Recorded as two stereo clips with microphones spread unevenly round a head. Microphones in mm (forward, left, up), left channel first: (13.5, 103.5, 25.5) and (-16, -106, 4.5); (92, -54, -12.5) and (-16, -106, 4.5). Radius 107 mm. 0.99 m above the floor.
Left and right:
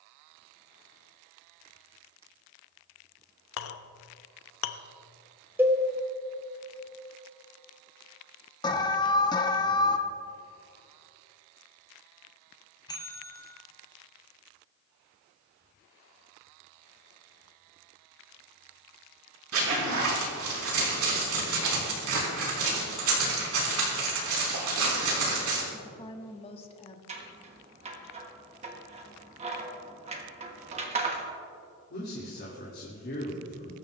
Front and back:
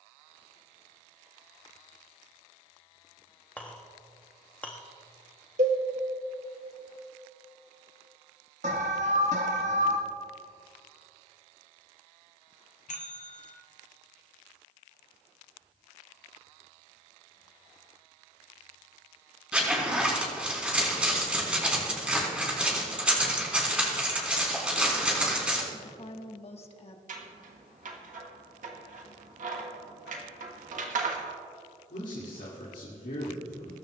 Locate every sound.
3.6 s a clink: 110° left, 0.7 m
5.6 s a cowbell: straight behind, 1.3 m
8.6 s an alarm: 155° left, 0.7 m
12.9 s a bell: 10° left, 1.2 m
19.5 s a zipper: 75° right, 4.5 m
25.7 s a woman speaking: 15° left, 1.4 m
27.1 s scissors: 155° right, 1.4 m
31.9 s a man speaking: 35° left, 2.5 m